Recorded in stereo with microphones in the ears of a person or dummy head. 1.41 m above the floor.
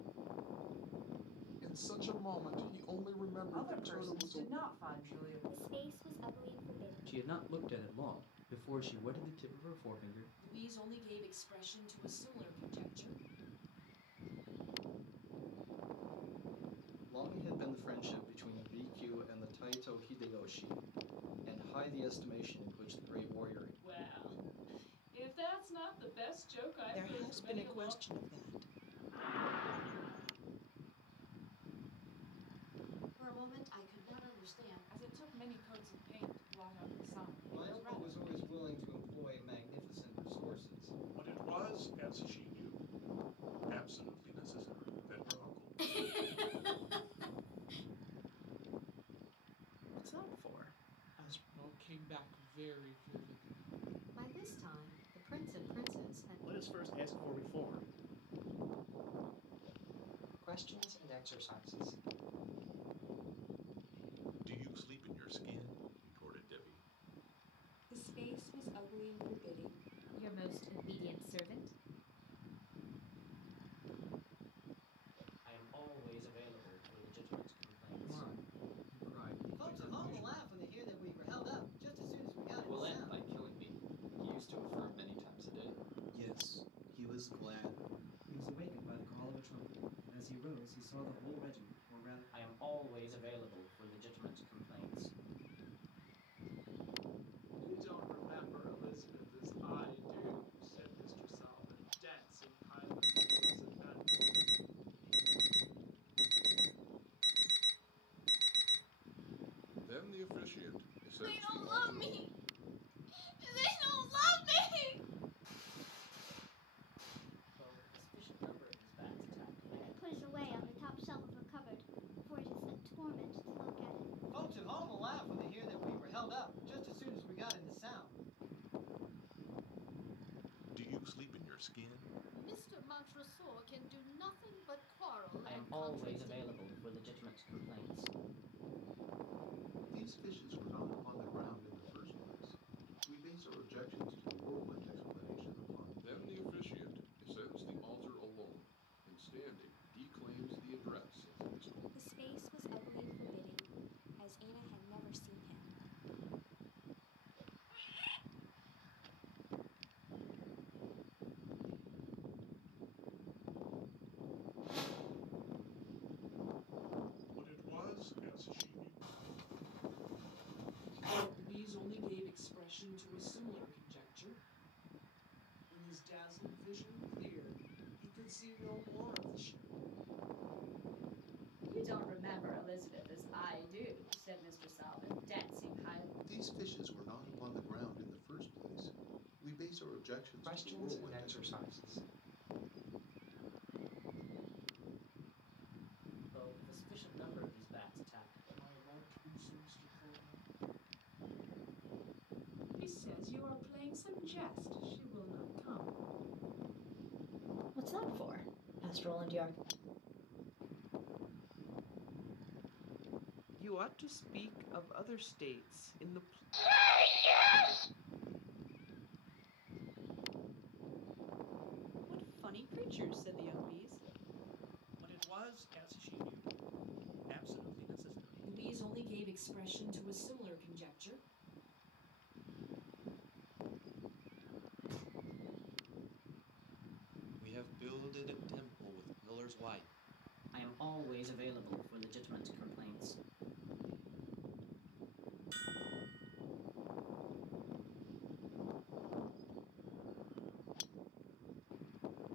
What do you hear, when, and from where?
1.6 s a woman speaking: 25° left (ahead or behind), 0.9 m
3.5 s a woman speaking: 10° right (ahead or behind), 2.5 m
5.5 s a woman speaking: 20° right (ahead or behind), 0.7 m
7.1 s a man speaking: 65° left (ahead or behind), 0.7 m
10.4 s a woman speaking: 80° left, 1.7 m
17.1 s a man speaking: 55° left (ahead or behind), 1.2 m
23.8 s a woman speaking: 70° left (ahead or behind), 2.5 m
26.9 s a woman speaking: 35° left (ahead or behind), 0.7 m
29.1 s a whoosh: 70° left (ahead or behind), 0.8 m
33.2 s a woman speaking: 80° left, 2.5 m
34.9 s a woman speaking: 5° left (ahead or behind), 2.0 m
37.5 s a man speaking: 80° left, 3 m
41.2 s a man speaking: 80° left, 2 m
45.8 s a giggle: 60° left (ahead or behind), 3 m
49.9 s a woman speaking: 60° left (ahead or behind), 1.0 m
51.5 s a woman speaking: 40° right (ahead or behind), 0.8 m
54.2 s a woman speaking: 15° right (ahead or behind), 1.1 m
56.5 s a man speaking: 45° left (ahead or behind), 0.5 m
60.4 s a man speaking: 30° left (ahead or behind), 2 m
64.5 s a man speaking: 70° right (ahead or behind), 1.0 m
67.9 s a woman speaking: 35° left (ahead or behind), 1.8 m
70.2 s a woman speaking: 55° left (ahead or behind), 0.6 m
75.5 s a man speaking: 20° left (ahead or behind), 2.5 m
78.0 s a man speaking: 80° left, 3.5 m
79.5 s a man speaking: 85° left, 2.5 m
82.6 s a man speaking: 30° right (ahead or behind), 1.8 m
86.1 s a man speaking: 80° right, 0.7 m
88.3 s a man speaking: 60° left (ahead or behind), 3.5 m
92.3 s a man speaking: 20° left (ahead or behind), 1.4 m
97.6 s a woman speaking: 80° left, 1.9 m
103.0 s an alarm: 30° right (ahead or behind), 1.4 m
109.8 s a man speaking: 15° right (ahead or behind), 0.6 m
111.2 s crying: 75° left (ahead or behind), 1.2 m
115.4 s a gunshot: 60° left (ahead or behind), 2 m
117.6 s a man speaking: 40° left (ahead or behind), 3.5 m
119.8 s a woman speaking: 10° left (ahead or behind), 1.2 m
124.2 s a man speaking: 10° left (ahead or behind), 2.5 m
130.8 s a man speaking: 80° left, 0.7 m
132.3 s a woman speaking: 60° left (ahead or behind), 0.9 m
135.4 s a man speaking: 10° left (ahead or behind), 0.7 m
139.8 s a man speaking: 40° left (ahead or behind), 3 m
146.0 s a man speaking: 40° left (ahead or behind), 1.0 m
151.9 s a woman speaking: 75° left (ahead or behind), 0.7 m
157.7 s a bird: 25° left (ahead or behind), 0.8 m
164.6 s a whoosh: centre (ahead or behind), 1.3 m
167.4 s a man speaking: 80° left, 2.5 m
169.0 s a zipper: 85° left, 3.5 m
171.3 s a woman speaking: 35° left (ahead or behind), 2.5 m
175.7 s a woman speaking: 55° left (ahead or behind), 2 m
181.7 s a woman speaking: 50° right (ahead or behind), 2.0 m
186.2 s a man speaking: 15° left (ahead or behind), 1.3 m
190.4 s a man speaking: 5° right (ahead or behind), 1.3 m
196.3 s a man speaking: 45° left (ahead or behind), 2.5 m
198.5 s a man speaking: 20° right (ahead or behind), 2 m
202.8 s a woman speaking: 80° left, 3.5 m
207.8 s a woman speaking: 5° right (ahead or behind), 0.6 m
213.6 s a woman speaking: 40° left (ahead or behind), 0.5 m
216.5 s a scream: 60° left (ahead or behind), 0.6 m
222.1 s a woman speaking: 30° right (ahead or behind), 0.8 m
225.0 s a man speaking: 55° right (ahead or behind), 0.7 m
228.4 s a woman speaking: 45° right (ahead or behind), 2 m
234.9 s knocking: 5° right (ahead or behind), 1.3 m
237.4 s a man speaking: 50° right (ahead or behind), 0.6 m
240.5 s a man speaking: 60° right (ahead or behind), 0.8 m
245.5 s a chime: 50° right (ahead or behind), 1.6 m